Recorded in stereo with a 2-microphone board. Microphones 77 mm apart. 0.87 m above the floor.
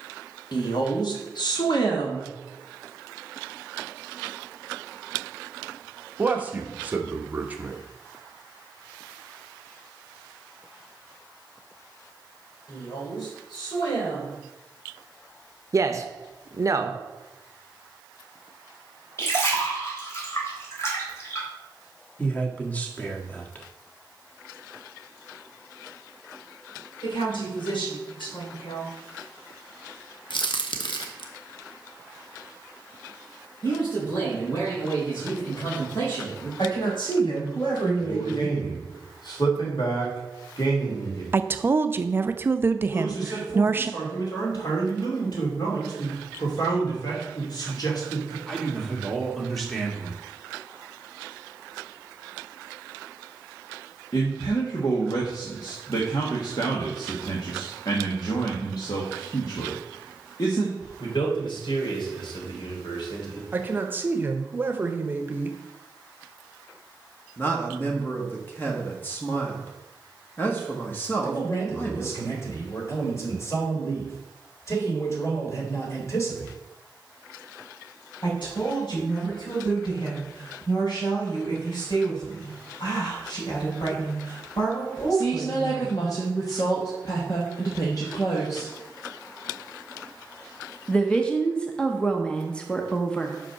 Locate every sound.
0.5 s a woman speaking: 60° left (ahead or behind), 1.6 m
6.2 s a man speaking: 20° right (ahead or behind), 1.1 m
12.7 s a woman speaking: 70° left (ahead or behind), 3.5 m
15.7 s a man speaking: 40° right (ahead or behind), 0.8 m
19.2 s a splash: 35° left (ahead or behind), 3.5 m
22.2 s a man speaking: 20° left (ahead or behind), 1.3 m
27.0 s a woman speaking: 85° left, 3.5 m
30.3 s a crack: 80° left, 0.9 m
33.6 s a man speaking: 60° left (ahead or behind), 4 m
36.6 s a man speaking: 75° left (ahead or behind), 3.5 m
38.0 s a man speaking: 60° left (ahead or behind), 2.5 m
41.3 s a woman speaking: 25° right (ahead or behind), 0.5 m
42.9 s a man speaking: 55° left (ahead or behind), 2.5 m
48.5 s a man speaking: centre (ahead or behind), 1.8 m
54.1 s a man speaking: 55° left (ahead or behind), 1.4 m
61.0 s a man speaking: 75° left (ahead or behind), 2.5 m
63.5 s a man speaking: 25° right (ahead or behind), 1.0 m
67.4 s a man speaking: 25° left (ahead or behind), 1.3 m
71.2 s a man speaking: 40° left (ahead or behind), 2.5 m
78.2 s a woman speaking: 80° left, 3.5 m
85.1 s a woman speaking: 45° left (ahead or behind), 1.3 m
90.9 s a woman speaking: 10° left (ahead or behind), 0.8 m